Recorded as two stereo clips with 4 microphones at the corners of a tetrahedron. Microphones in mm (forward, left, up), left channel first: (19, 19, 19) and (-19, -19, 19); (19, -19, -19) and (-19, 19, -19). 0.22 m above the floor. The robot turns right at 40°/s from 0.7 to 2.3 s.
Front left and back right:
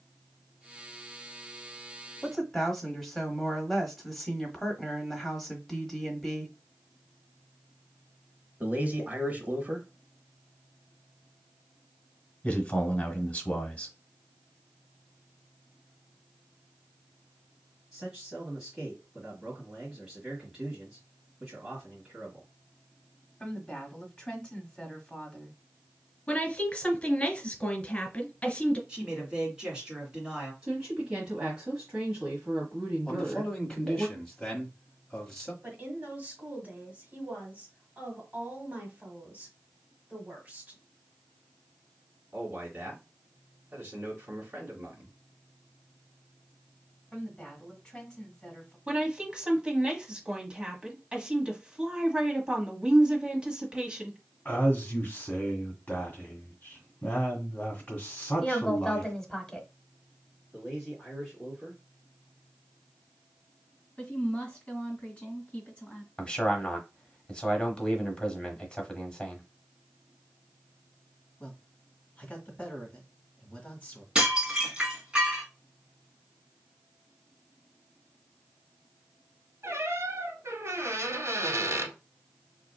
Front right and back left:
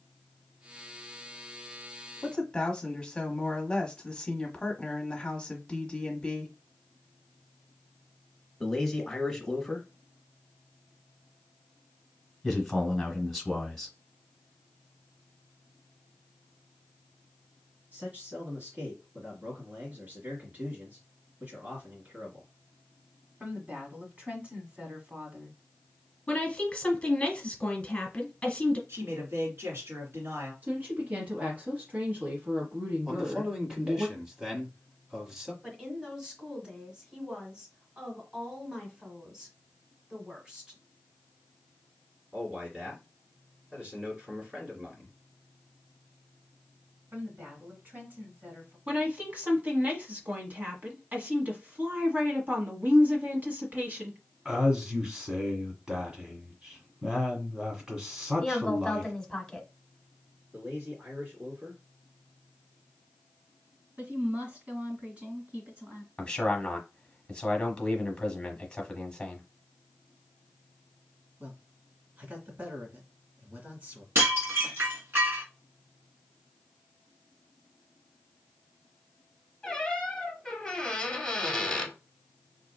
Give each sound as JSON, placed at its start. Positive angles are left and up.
{"t": 2.2, "sound": "a woman speaking", "azimuth_deg": -40, "distance_m": 1.0}
{"t": 8.6, "sound": "a man speaking", "azimuth_deg": -125, "distance_m": 1.1}
{"t": 12.4, "sound": "a man speaking", "azimuth_deg": 35, "distance_m": 1.4}
{"t": 17.9, "sound": "a man speaking", "azimuth_deg": 150, "distance_m": 1.6}
{"t": 23.4, "sound": "a woman speaking", "azimuth_deg": 105, "distance_m": 1.3}
{"t": 26.3, "sound": "a woman speaking", "azimuth_deg": 0, "distance_m": 1.5}
{"t": 28.9, "sound": "a man speaking", "azimuth_deg": 150, "distance_m": 2.0}
{"t": 30.6, "sound": "a woman speaking", "azimuth_deg": 160, "distance_m": 1.2}
{"t": 33.1, "sound": "a man speaking", "azimuth_deg": 90, "distance_m": 0.9}
{"t": 35.6, "sound": "a woman speaking", "azimuth_deg": -160, "distance_m": 1.9}
{"t": 42.3, "sound": "a man speaking", "azimuth_deg": -170, "distance_m": 1.5}
{"t": 47.1, "sound": "a woman speaking", "azimuth_deg": 115, "distance_m": 2.5}
{"t": 48.9, "sound": "a woman speaking", "azimuth_deg": 165, "distance_m": 1.2}
{"t": 54.5, "sound": "a man speaking", "azimuth_deg": 80, "distance_m": 1.6}
{"t": 58.4, "sound": "a woman speaking", "azimuth_deg": 0, "distance_m": 1.0}
{"t": 60.5, "sound": "a man speaking", "azimuth_deg": 135, "distance_m": 1.5}
{"t": 64.0, "sound": "a woman speaking", "azimuth_deg": 95, "distance_m": 2.0}
{"t": 66.2, "sound": "a man speaking", "azimuth_deg": 0, "distance_m": 1.0}
{"t": 71.4, "sound": "a man speaking", "azimuth_deg": 100, "distance_m": 1.7}
{"t": 74.2, "sound": "dishes clattering", "azimuth_deg": 160, "distance_m": 1.6}
{"t": 79.6, "sound": "a squeak", "azimuth_deg": -125, "distance_m": 1.1}